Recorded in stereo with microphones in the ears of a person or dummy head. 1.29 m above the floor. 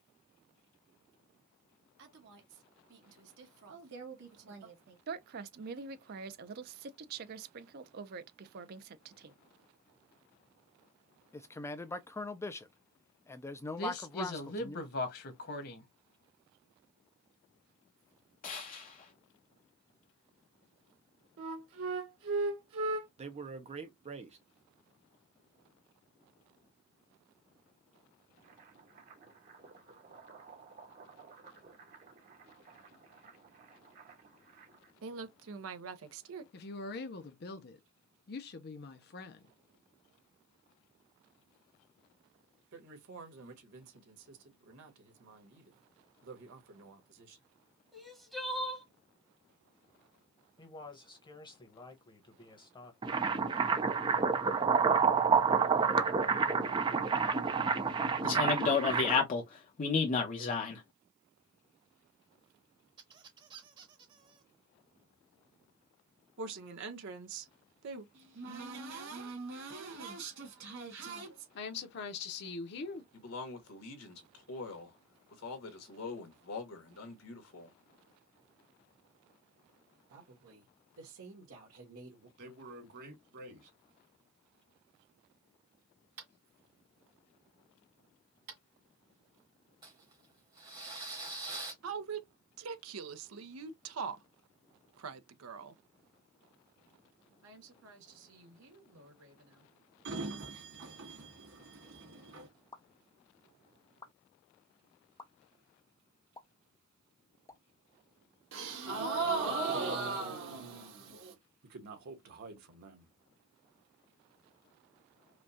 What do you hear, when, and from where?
2.0 s a woman speaking: 70° right (ahead or behind), 1.5 m
3.7 s a woman speaking: 80° right, 2 m
5.1 s a woman speaking: 55° right (ahead or behind), 0.7 m
11.3 s a man speaking: 20° left (ahead or behind), 0.5 m
13.8 s a man speaking: 55° left (ahead or behind), 1.3 m
18.4 s a gunshot: 45° left (ahead or behind), 1.1 m
21.4 s a flute: 75° right (ahead or behind), 2.5 m
23.2 s a man speaking: 30° right (ahead or behind), 0.6 m
28.4 s boiling: 45° right (ahead or behind), 1.1 m
35.0 s a woman speaking: 80° right, 0.8 m
36.5 s a woman speaking: 55° left (ahead or behind), 0.7 m
42.7 s a man speaking: 75° right (ahead or behind), 1.7 m
47.9 s crying: centre (ahead or behind), 0.9 m
50.6 s a man speaking: 30° left (ahead or behind), 1.2 m
53.0 s boiling: 20° right (ahead or behind), 0.5 m
58.2 s a man speaking: 45° left (ahead or behind), 1.1 m
63.0 s a squeak: 30° right (ahead or behind), 1.1 m
66.4 s a woman speaking: 75° right (ahead or behind), 1.2 m
68.1 s a cupboard door: 70° right (ahead or behind), 2.0 m
71.5 s a woman speaking: 60° left (ahead or behind), 0.9 m
73.1 s a man speaking: 90° left, 1.7 m
80.1 s a woman speaking: 85° right, 1.8 m
82.4 s a man speaking: 60° right (ahead or behind), 2.5 m
86.2 s tapping: 60° right (ahead or behind), 2.0 m
89.8 s crumpling: 25° right (ahead or behind), 1.2 m
91.8 s a woman speaking: 85° right, 0.7 m
97.4 s a woman speaking: 80° right, 2.5 m
100.0 s a sliding door: 80° right, 2.5 m
102.7 s a pop: 20° left (ahead or behind), 0.6 m
108.5 s a gasp: 65° right (ahead or behind), 1.8 m
111.6 s a man speaking: 65° right (ahead or behind), 1.1 m